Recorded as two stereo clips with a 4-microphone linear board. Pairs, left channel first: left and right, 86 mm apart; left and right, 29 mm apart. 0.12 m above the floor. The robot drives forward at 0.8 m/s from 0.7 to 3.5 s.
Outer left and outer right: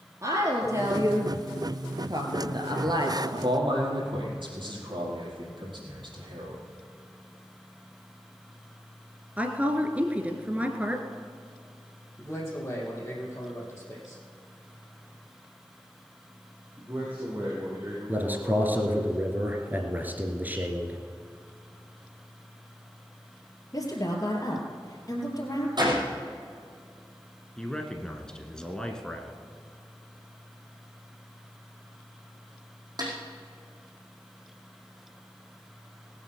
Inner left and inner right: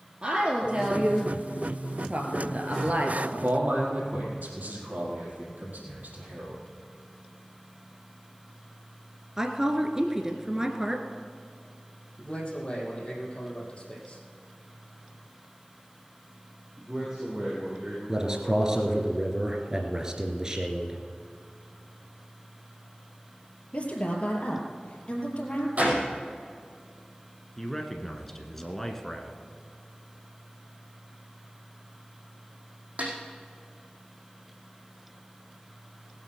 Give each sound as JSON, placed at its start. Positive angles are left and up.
{"t": 0.2, "sound": "a woman speaking", "side_deg": -35, "distance_m": 2.5}
{"t": 3.3, "sound": "a man speaking", "side_deg": -65, "distance_m": 4.5}
{"t": 9.4, "sound": "a woman speaking", "side_deg": -15, "distance_m": 1.6}
{"t": 12.2, "sound": "a man speaking", "side_deg": 30, "distance_m": 4.5}
{"t": 16.8, "sound": "a man speaking", "side_deg": -20, "distance_m": 5.0}
{"t": 18.1, "sound": "a man speaking", "side_deg": -20, "distance_m": 2.0}
{"t": 23.7, "sound": "a woman speaking", "side_deg": 40, "distance_m": 3.5}
{"t": 25.8, "sound": "a door slam", "side_deg": -55, "distance_m": 4.0}
{"t": 27.6, "sound": "a man speaking", "side_deg": 10, "distance_m": 1.5}
{"t": 33.0, "sound": "a snare drum", "side_deg": -45, "distance_m": 5.0}